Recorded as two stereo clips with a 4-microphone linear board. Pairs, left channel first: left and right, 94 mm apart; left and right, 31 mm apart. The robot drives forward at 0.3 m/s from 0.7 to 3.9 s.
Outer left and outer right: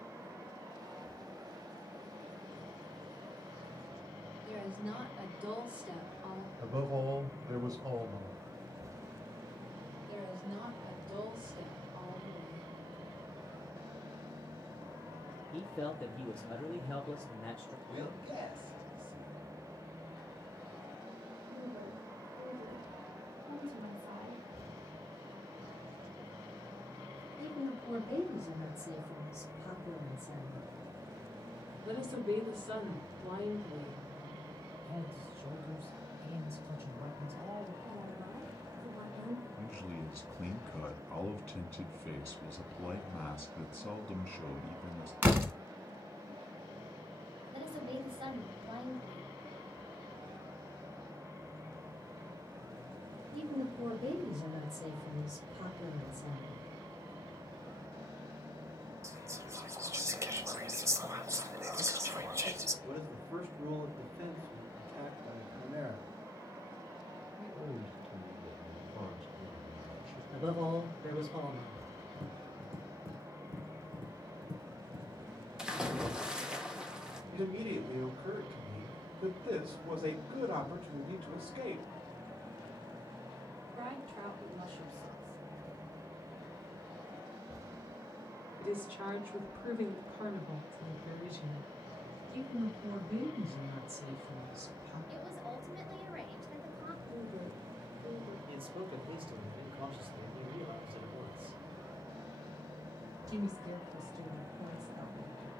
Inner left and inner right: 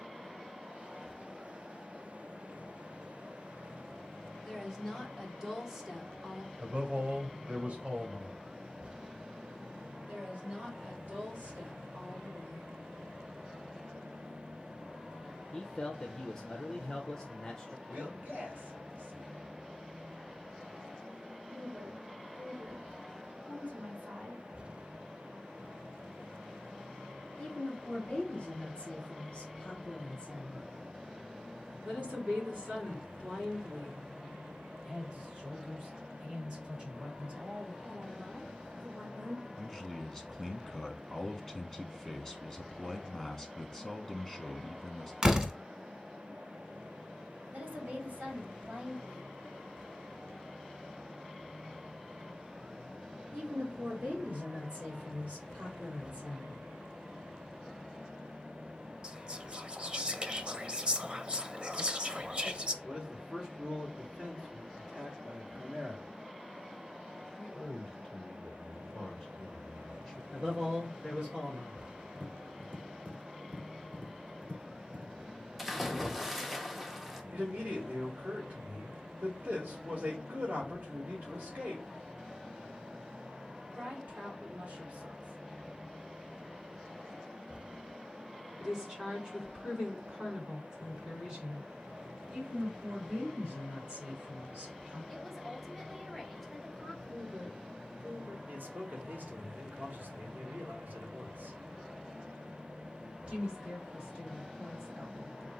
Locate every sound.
4.4 s a woman speaking: 15° right (ahead or behind), 1.5 m
6.6 s a man speaking: 40° right (ahead or behind), 0.9 m
10.1 s a woman speaking: 55° right (ahead or behind), 2 m
15.5 s a man speaking: 15° left (ahead or behind), 0.6 m
17.9 s a man speaking: 60° right (ahead or behind), 2.5 m
21.5 s a woman speaking: 65° right (ahead or behind), 1.7 m
27.4 s a woman speaking: 30° left (ahead or behind), 1.2 m
31.9 s a woman speaking: 45° right (ahead or behind), 2 m
34.8 s a man speaking: 25° right (ahead or behind), 3 m
37.8 s a woman speaking: 40° right (ahead or behind), 1.0 m
39.6 s a man speaking: centre (ahead or behind), 0.7 m
45.2 s a door slam: 20° right (ahead or behind), 0.8 m
47.5 s a woman speaking: 60° right (ahead or behind), 2.5 m
53.3 s a woman speaking: 65° right (ahead or behind), 2.5 m
59.0 s whispering: 30° right (ahead or behind), 0.6 m
62.8 s a man speaking: 25° right (ahead or behind), 1.8 m
67.4 s a man speaking: 5° right (ahead or behind), 1.0 m
70.3 s a man speaking: 35° right (ahead or behind), 1.7 m
72.2 s tapping: 75° right (ahead or behind), 1.6 m
75.6 s a splash: 10° right (ahead or behind), 0.7 m
77.3 s a man speaking: 70° right (ahead or behind), 1.4 m
83.8 s a woman speaking: 40° right (ahead or behind), 2.5 m
88.6 s a woman speaking: 25° right (ahead or behind), 3 m
92.3 s a woman speaking: 35° right (ahead or behind), 3 m
95.1 s a woman speaking: centre (ahead or behind), 1.2 m
97.0 s a woman speaking: 75° right (ahead or behind), 1.1 m
98.5 s a man speaking: 70° right (ahead or behind), 1.2 m
103.3 s a woman speaking: 40° right (ahead or behind), 3 m